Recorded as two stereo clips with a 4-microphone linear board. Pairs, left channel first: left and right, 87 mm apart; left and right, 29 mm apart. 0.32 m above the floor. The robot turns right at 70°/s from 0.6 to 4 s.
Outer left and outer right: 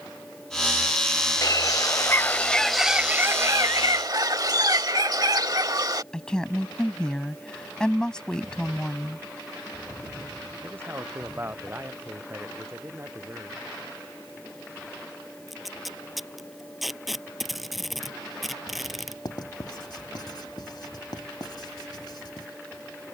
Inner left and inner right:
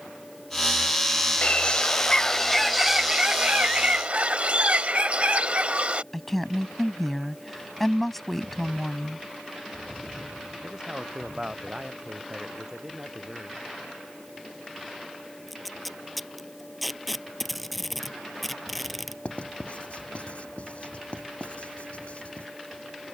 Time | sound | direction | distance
1.4 | a bird | 85° left | ?
6.1 | a woman speaking | 10° left (ahead or behind) | ?
10.6 | a man speaking | 30° right (ahead or behind) | ?
15.5 | tape being pulled | centre (ahead or behind) | ?
19.2 | writing | 55° left (ahead or behind) | ?